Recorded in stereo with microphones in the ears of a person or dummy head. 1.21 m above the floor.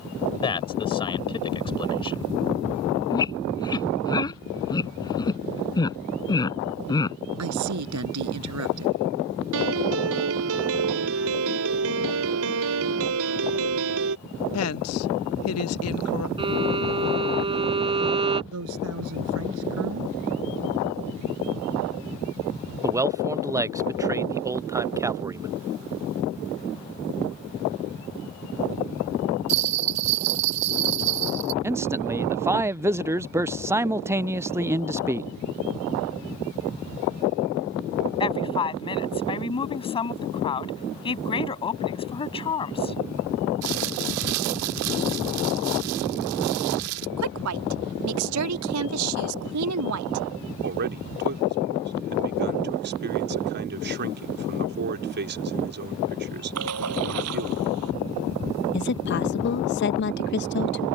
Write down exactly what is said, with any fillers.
That's the scientific explanation. I see, Dundee interrupted. Hence, it is incorruptible. Those thousand francs, Colonel? The well-formed legs betrayed the old-time cavalryman. Instantly, the five visitors burst simultaneously into speed. Every five minutes, by removing some of the crowd, gave greater openings for her charms. Quick White, make sturdy canvas shoes clean and white. Already, Teufelsbürst had begun to experience a kind of shrinking from the horrid faces in his own pictures. Is it possible, said Monte Cristo, to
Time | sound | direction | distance
0.4 | a man speaking | 25° left (ahead or behind) | ?
3.1 | a squeak | 20° left (ahead or behind) | ?
7.4 | a woman speaking | 80° right | ?
9.5 | a piano | 70° right (ahead or behind) | ?
14.5 | a woman speaking | 80° left | ?
16.4 | a violin | 25° right (ahead or behind) | ?
18.5 | a man speaking | 70° right (ahead or behind) | ?
22.8 | a man speaking | 15° right (ahead or behind) | ?
29.5 | a bell | 35° right (ahead or behind) | ?
31.6 | a man speaking | 10° right (ahead or behind) | ?
38.2 | a woman speaking | 25° left (ahead or behind) | ?
43.6 | crumpling | 80° right | ?
47.2 | a woman speaking | 75° right (ahead or behind) | ?
50.6 | a man speaking | 50° right (ahead or behind) | ?
56.5 | a splash | 75° right (ahead or behind) | ?
58.7 | a woman speaking | 55° left (ahead or behind) | ?